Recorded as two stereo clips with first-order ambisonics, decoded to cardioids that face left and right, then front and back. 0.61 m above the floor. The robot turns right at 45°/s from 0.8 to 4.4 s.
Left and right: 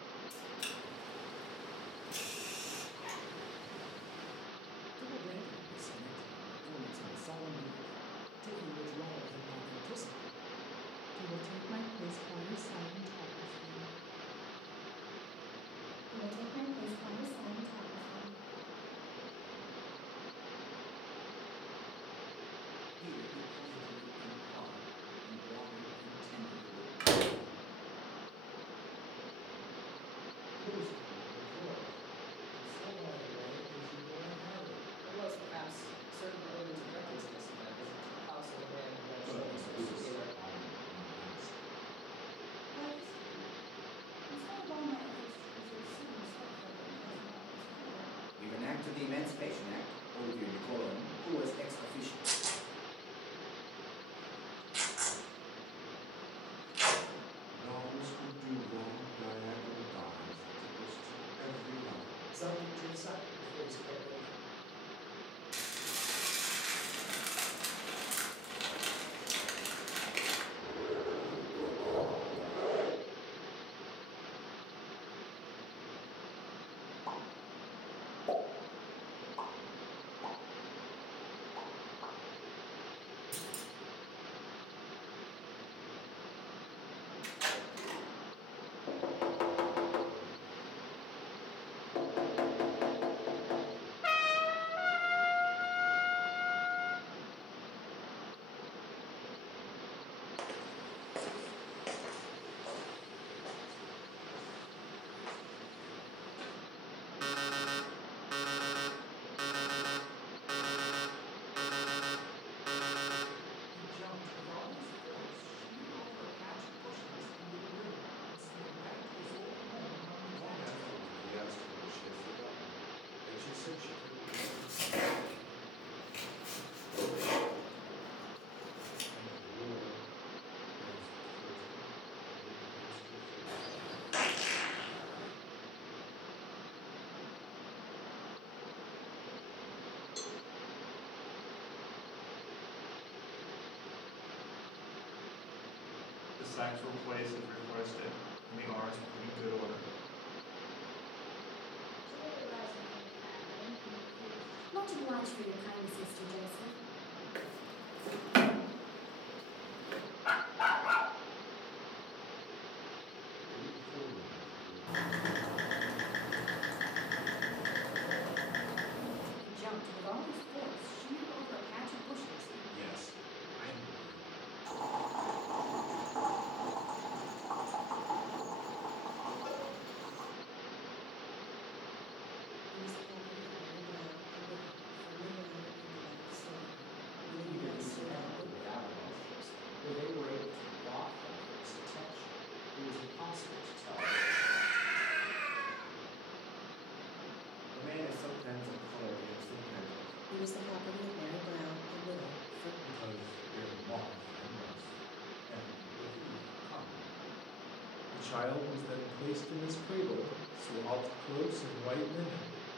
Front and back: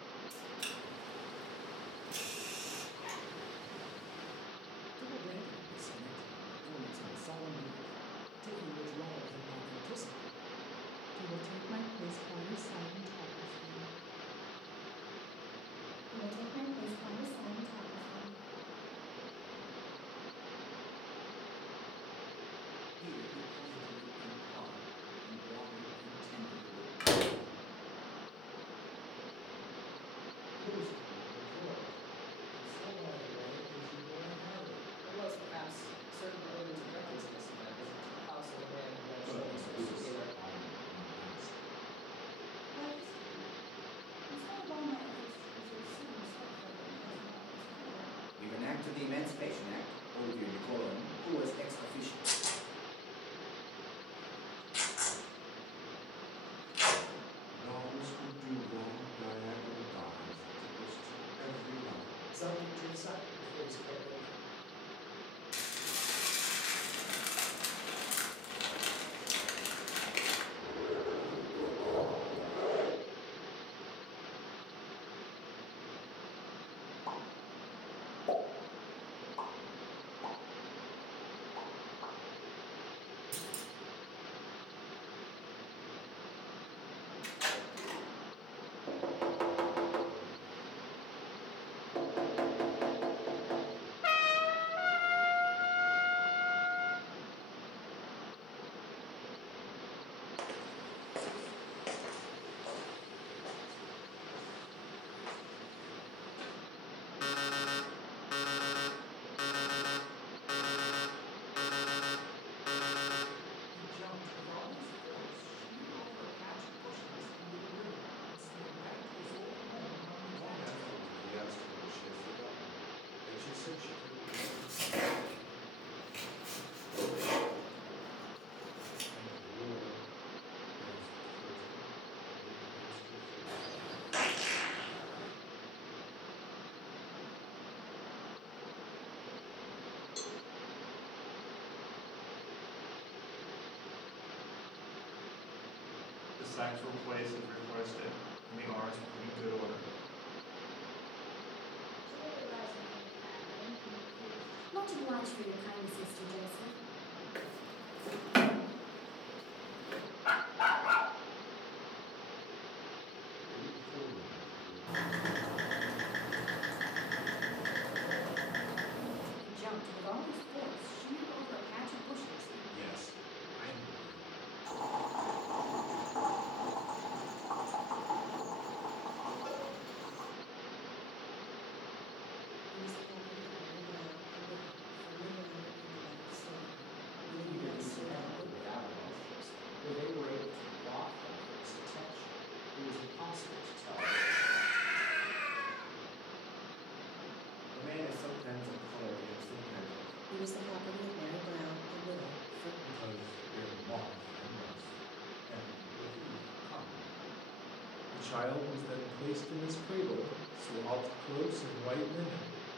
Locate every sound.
0.3 s a camera shutter: 125° left, 2 m; by 2.8 s 140° right, 2 m
2.9 s a zipper: 25° left, 2.5 m; by 3.2 s 40° left, 2.5 m
5.0 s a man speaking: 140° right, 0.5 m
11.2 s a woman speaking: 130° right, 0.6 m
16.1 s a woman speaking: 75° right, 2 m
23.0 s a man speaking: 95° right, 0.9 m
27.0 s a door slam: 75° right, 0.6 m
30.6 s a man speaking: 30° right, 2.5 m
35.0 s a man speaking: 80° right, 1.9 m
39.2 s a man speaking: 170° right, 0.9 m
42.7 s a woman speaking: 35° right, 2.0 m
48.4 s a man speaking: 20° left, 1.4 m
52.2 s tearing paper: 30° right, 1.3 m
57.5 s a man speaking: 90° right, 1.1 m
62.3 s a man speaking: 10° right, 2 m
65.5 s dishes clattering: 15° right, 0.8 m
70.5 s a zipper: 25° right, 2.5 m
77.1 s a pop: 25° left, 1.3 m
83.3 s a clunk: 155° right, 1.0 m
87.2 s tape being pulled: 60° right, 2.0 m
88.9 s knocking: 110° left, 0.5 m
94.0 s a trumpet: 20° left, 0.6 m
100.4 s footsteps: 140° right, 0.7 m; by 106.5 s 25° left, 3 m
107.2 s an alarm clock: 30° right, 0.5 m
113.7 s a woman speaking: 20° left, 1.7 m
120.3 s a man speaking: 95° right, 1.8 m
124.3 s chopping: 90° left, 2.0 m
129.1 s a man speaking: 45° left, 1.4 m
133.5 s a bird: 100° left, 2 m
140.2 s a cowbell: 10° left, 0.6 m
146.4 s a man speaking: 90° left, 1.3 m
152.1 s a woman speaking: 85° left, 2 m
154.7 s a woman speaking: 60° left, 1.6 m
157.3 s a drawer: 100° right, 0.8 m
160.2 s a dog barking: 30° left, 0.5 m
163.5 s a man speaking: 25° left, 1.8 m
164.9 s typing on a keyboard: 85° left, 1.7 m
169.4 s a woman speaking: 30° left, 1.1 m
172.7 s a man speaking: 50° right, 1.3 m
174.7 s boiling: 45° right, 1.2 m
179.4 s a cowbell: 70° left, 2.5 m
182.7 s a woman speaking: 110° right, 1.6 m
187.5 s a man speaking: 50° left, 0.9 m
194.0 s a scream: 50° right, 1.8 m
197.7 s a man speaking: 110° right, 0.9 m
200.3 s a woman speaking: 115° left, 0.7 m
202.8 s a man speaking: 50° left, 2 m
208.1 s a man speaking: 75° left, 0.6 m